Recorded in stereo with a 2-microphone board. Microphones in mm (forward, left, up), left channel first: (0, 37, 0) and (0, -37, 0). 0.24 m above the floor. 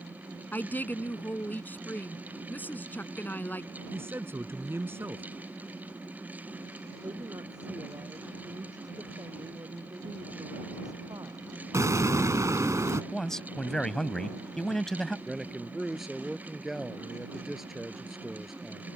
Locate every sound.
0.5 s a woman speaking: 25° left (ahead or behind)
3.9 s a man speaking: 35° right (ahead or behind)
7.0 s a woman speaking: 60° right (ahead or behind)
11.7 s an explosion: 45° right (ahead or behind)
13.1 s a man speaking: 10° left (ahead or behind)
15.3 s a man speaking: 5° right (ahead or behind)